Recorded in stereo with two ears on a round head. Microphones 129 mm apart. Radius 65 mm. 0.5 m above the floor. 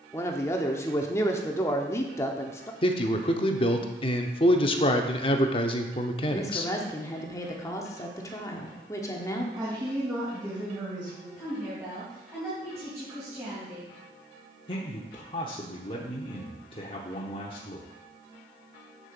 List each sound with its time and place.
0.1 s a man speaking: 20° left (ahead or behind), 0.7 m
2.8 s a man speaking: 35° left (ahead or behind), 0.8 m
6.3 s a woman speaking: 20° left (ahead or behind), 1.2 m
9.6 s a woman speaking: 25° right (ahead or behind), 3 m
11.4 s a woman speaking: 20° right (ahead or behind), 3 m
14.7 s a man speaking: 40° left (ahead or behind), 0.9 m